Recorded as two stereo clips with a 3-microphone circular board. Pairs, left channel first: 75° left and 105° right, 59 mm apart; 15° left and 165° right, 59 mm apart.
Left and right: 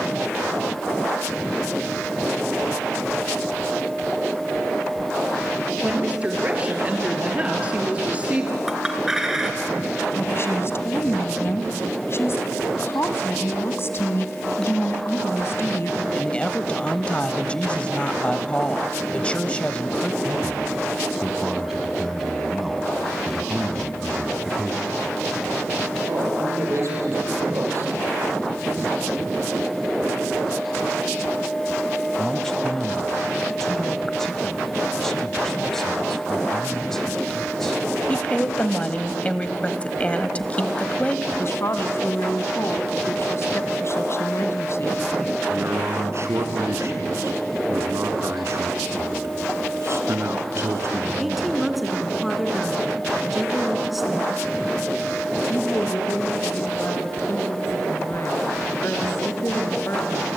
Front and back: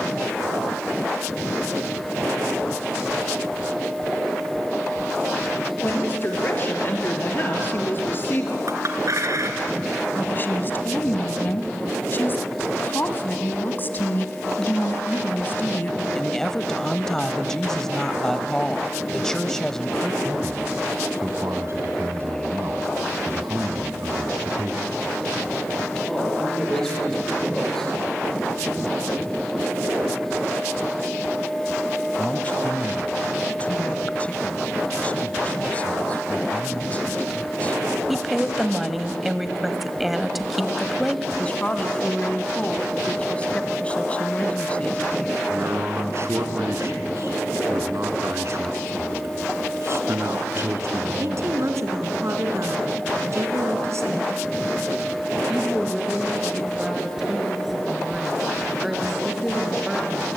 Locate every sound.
5.8 s a woman speaking: 40° right, 4.5 m
8.7 s a clink: 175° left, 2.5 m
10.2 s a woman speaking: 55° left, 2.0 m
16.1 s a woman speaking: 80° left, 0.9 m
20.2 s a man speaking: 170° left, 2.5 m
26.1 s a man speaking: 65° right, 9 m
32.2 s a man speaking: straight ahead, 1.1 m
38.1 s a woman speaking: 110° left, 1.5 m
41.4 s a woman speaking: 75° left, 1.8 m
45.5 s a man speaking: 135° right, 3 m
51.2 s a woman speaking: 170° left, 3 m
55.5 s a woman speaking: 115° left, 3.5 m